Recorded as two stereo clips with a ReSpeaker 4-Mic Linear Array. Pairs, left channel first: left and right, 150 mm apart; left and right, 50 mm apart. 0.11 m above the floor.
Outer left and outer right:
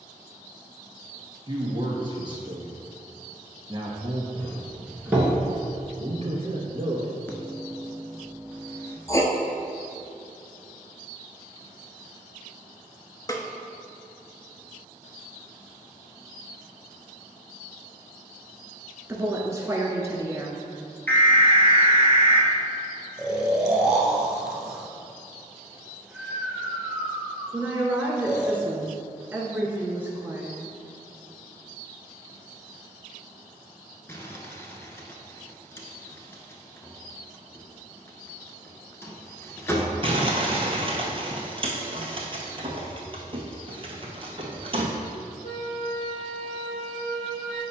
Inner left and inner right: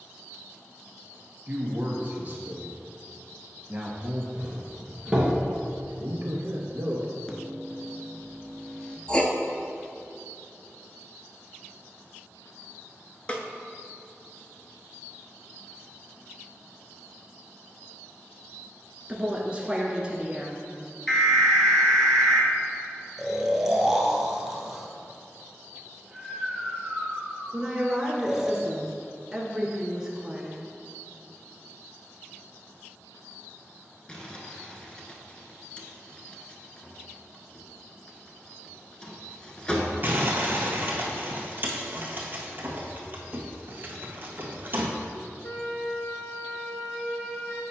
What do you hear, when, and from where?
1.5 s a man speaking: 30° right (ahead or behind), 1.6 m
4.3 s a doorbell: 10° right (ahead or behind), 1.6 m
5.9 s a man speaking: 45° right (ahead or behind), 1.5 m
7.3 s a microwave: 15° left (ahead or behind), 1.0 m
9.1 s writing: 20° left (ahead or behind), 0.8 m
13.3 s a snare drum: 25° left (ahead or behind), 0.7 m
19.1 s a woman speaking: 20° right (ahead or behind), 1.1 m
21.1 s an alarm: 10° left (ahead or behind), 1.4 m
23.2 s snoring: 5° right (ahead or behind), 1.1 m
27.5 s a woman speaking: 15° right (ahead or behind), 1.3 m
34.1 s crumpling: 15° left (ahead or behind), 1.1 m
40.0 s crumpling: 35° right (ahead or behind), 1.4 m
45.4 s a flute: 85° left, 2 m